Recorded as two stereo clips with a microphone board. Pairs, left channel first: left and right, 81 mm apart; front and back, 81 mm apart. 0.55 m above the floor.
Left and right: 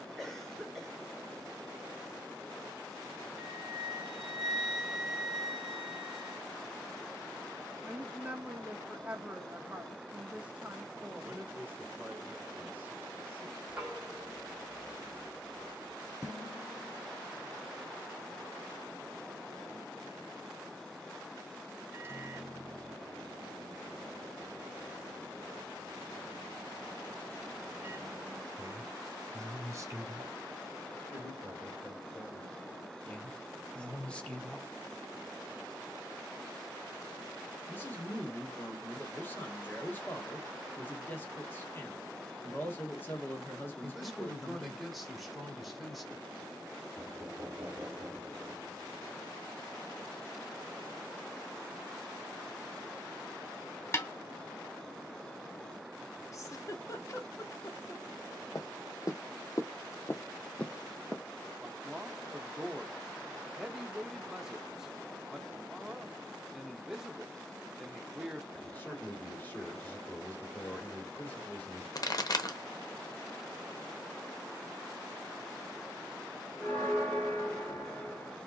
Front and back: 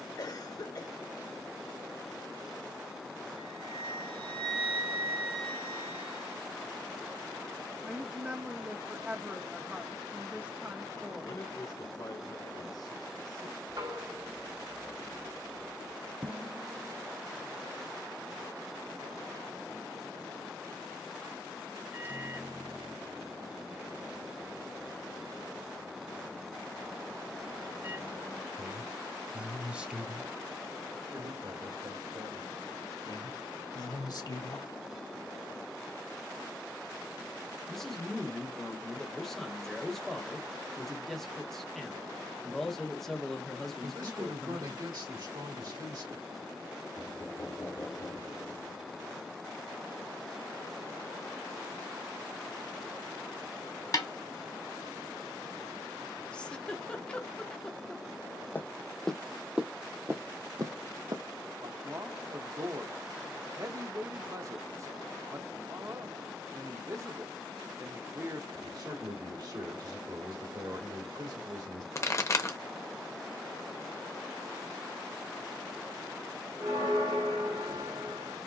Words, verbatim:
I'm remembering this forever in my heart from this time forward. What is this, the part of this? Missus Moon informed me that her son, Jerry's father, was a desperate scamp, and also that several of her husband's people were gone against their strongest instinct. A plot adored, heavy-weighted letters, but ah, and invisible. They make clear. It would certainly be absurd to suppose that there are any principles in his.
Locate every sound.
0.2 s a cough: 5° left, 2.5 m
3.4 s a flute: 175° right, 1.4 m
7.8 s a woman speaking: 135° right, 0.7 m
11.2 s a man speaking: 25° right, 1.9 m
13.7 s knocking: 165° right, 2 m
16.2 s dishes clattering: 120° left, 0.5 m
21.9 s a microwave: 130° right, 0.6 m
28.6 s a man speaking: 110° right, 1.3 m
31.1 s a man speaking: 165° left, 2.5 m
33.0 s a man speaking: 15° left, 1.2 m
37.7 s a man speaking: 80° left, 1.2 m
43.8 s a man speaking: straight behind, 2 m
47.0 s knocking: 45° right, 1.4 m
53.9 s a snare drum: 35° left, 0.9 m
56.3 s a giggle: 70° left, 0.9 m
58.5 s footsteps: 65° left, 0.9 m; by 61.2 s 175° left, 1.0 m
61.6 s a man speaking: 170° right, 0.8 m
68.5 s a man speaking: 155° left, 2 m
72.0 s a pop: 50° left, 0.8 m
76.6 s a bell: 160° left, 1.3 m